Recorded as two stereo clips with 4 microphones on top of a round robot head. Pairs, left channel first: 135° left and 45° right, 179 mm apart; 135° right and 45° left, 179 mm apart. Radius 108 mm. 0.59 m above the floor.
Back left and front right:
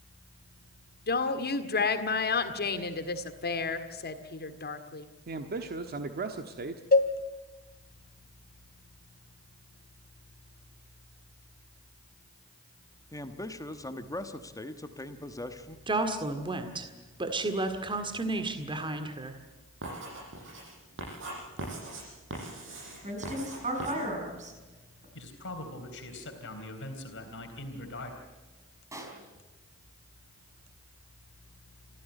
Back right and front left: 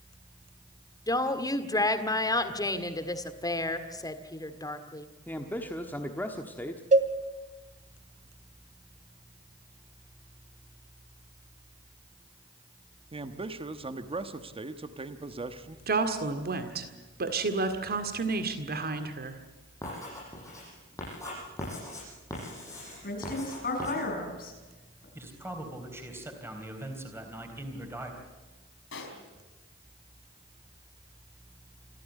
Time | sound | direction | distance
1.1 | a woman speaking | 155° left | 1.8 m
5.3 | a man speaking | 60° right | 1.2 m
6.9 | a cowbell | 95° left | 1.5 m
13.1 | a man speaking | 80° left | 1.2 m
15.9 | a woman speaking | 20° left | 1.8 m
19.8 | writing | 65° right | 8 m
23.0 | a woman speaking | 95° right | 6 m
25.1 | a man speaking | 120° left | 3.5 m
28.9 | a pop | 120° right | 4 m